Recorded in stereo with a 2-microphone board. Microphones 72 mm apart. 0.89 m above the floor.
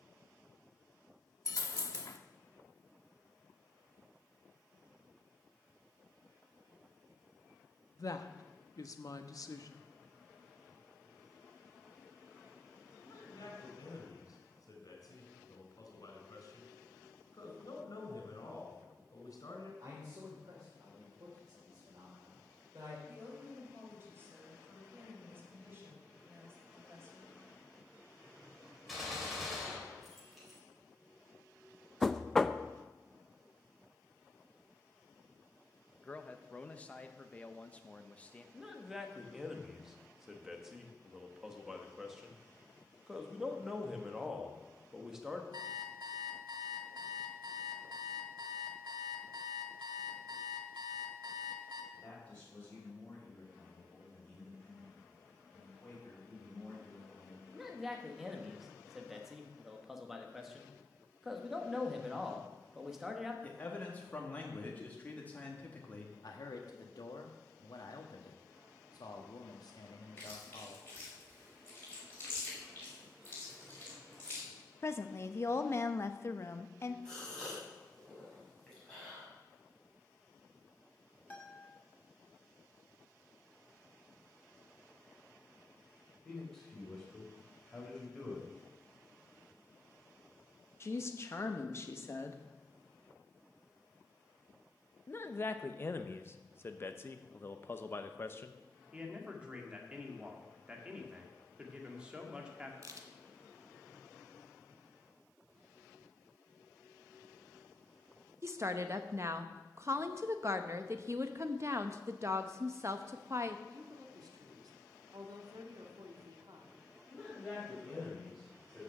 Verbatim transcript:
That is my decision. Said Betsy, a little puzzled by the question. Because we don't know him at all. When we started, I am so impressed by the importance of this phenomenon that I the only apology, sir, for hearing his condition as professor. The girl had thrown aside her veil once more and was standing. Not exactly enemies, said Betsy, a little puzzled by the question. Because we don't know him at all. But we started. Baptist was even more irreconcilable than Union, and Quaker even more irreconcilable. Not exactly enemies, said Betsy, a little puzzled by the question. Because we don't know him at all. But we started out. The evidence from language is treated scientifically. I hurried to the door, and when I opened it, saw a woman standing in the dark hall. Presently, the old man left the room, and Felix, he whispered, how did you do it? She's charming, she said. Not exactly enemies, said Betsy, a little puzzled by the question. He had never dreamed that anyone, that anything, could give him so much happiness. He started up now, calling to the gardener that he would come down to the dogs himself to quiet. Although thirty or forty feet high. Not exactly enemies, said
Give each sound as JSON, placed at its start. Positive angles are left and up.
{"t": 1.4, "sound": "a dropped coin", "side_deg": 50, "distance_m": 0.9}
{"t": 8.0, "sound": "a woman speaking", "side_deg": 55, "distance_m": 1.1}
{"t": 13.0, "sound": "a man speaking", "side_deg": 55, "distance_m": 3.5}
{"t": 19.8, "sound": "a man speaking", "side_deg": -45, "distance_m": 3.5}
{"t": 23.1, "sound": "a woman speaking", "side_deg": -30, "distance_m": 4.5}
{"t": 28.9, "sound": "a gunshot", "side_deg": 0, "distance_m": 3.5}
{"t": 32.0, "sound": "knocking", "side_deg": 5, "distance_m": 0.6}
{"t": 36.0, "sound": "a man speaking", "side_deg": 20, "distance_m": 1.0}
{"t": 38.5, "sound": "a man speaking", "side_deg": -5, "distance_m": 1.7}
{"t": 45.5, "sound": "an alarm clock", "side_deg": -70, "distance_m": 1.4}
{"t": 51.9, "sound": "a man speaking", "side_deg": 20, "distance_m": 6.0}
{"t": 57.5, "sound": "a man speaking", "side_deg": -5, "distance_m": 1.4}
{"t": 63.4, "sound": "a man speaking", "side_deg": 20, "distance_m": 2.0}
{"t": 66.2, "sound": "a man speaking", "side_deg": 65, "distance_m": 1.4}
{"t": 70.2, "sound": "chewing", "side_deg": 25, "distance_m": 5.5}
{"t": 74.8, "sound": "a woman speaking", "side_deg": 35, "distance_m": 0.8}
{"t": 77.0, "sound": "a gasp", "side_deg": 10, "distance_m": 6.0}
{"t": 81.3, "sound": "a guitar", "side_deg": 25, "distance_m": 2.5}
{"t": 86.2, "sound": "a man speaking", "side_deg": 5, "distance_m": 4.0}
{"t": 90.8, "sound": "a woman speaking", "side_deg": 35, "distance_m": 1.3}
{"t": 95.1, "sound": "a man speaking", "side_deg": 35, "distance_m": 0.9}
{"t": 98.9, "sound": "a man speaking", "side_deg": -15, "distance_m": 2.0}
{"t": 102.8, "sound": "a crack", "side_deg": -50, "distance_m": 1.4}
{"t": 108.4, "sound": "a woman speaking", "side_deg": -40, "distance_m": 0.9}
{"t": 113.7, "sound": "a woman speaking", "side_deg": -60, "distance_m": 2.0}
{"t": 117.1, "sound": "a man speaking", "side_deg": 10, "distance_m": 4.5}